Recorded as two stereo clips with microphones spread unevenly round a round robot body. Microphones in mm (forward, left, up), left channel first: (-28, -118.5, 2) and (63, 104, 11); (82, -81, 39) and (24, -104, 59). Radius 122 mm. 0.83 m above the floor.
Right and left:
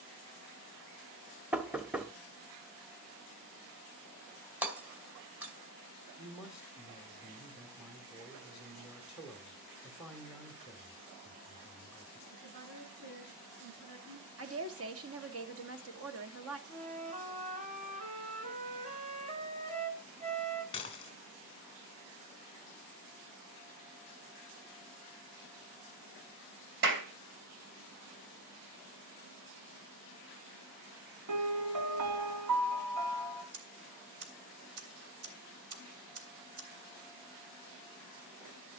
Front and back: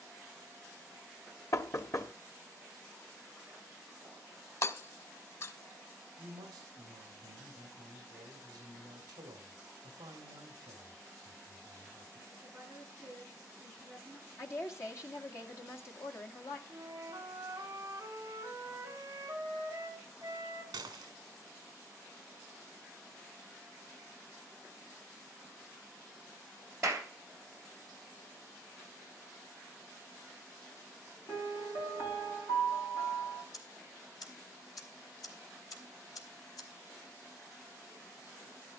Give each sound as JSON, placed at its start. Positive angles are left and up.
{"t": 1.5, "sound": "knocking", "azimuth_deg": -20, "distance_m": 1.0}
{"t": 4.6, "sound": "hammering", "azimuth_deg": -15, "distance_m": 1.9}
{"t": 6.2, "sound": "a man speaking", "azimuth_deg": 155, "distance_m": 2.5}
{"t": 12.3, "sound": "a woman speaking", "azimuth_deg": 105, "distance_m": 8.5}
{"t": 14.4, "sound": "a woman speaking", "azimuth_deg": 45, "distance_m": 2.0}
{"t": 16.7, "sound": "a flute", "azimuth_deg": 130, "distance_m": 2.5}
{"t": 20.7, "sound": "dishes clattering", "azimuth_deg": 180, "distance_m": 1.6}
{"t": 26.8, "sound": "a clap", "azimuth_deg": 115, "distance_m": 3.0}
{"t": 31.3, "sound": "a piano", "azimuth_deg": 85, "distance_m": 2.5}
{"t": 33.5, "sound": "ticking", "azimuth_deg": 35, "distance_m": 3.0}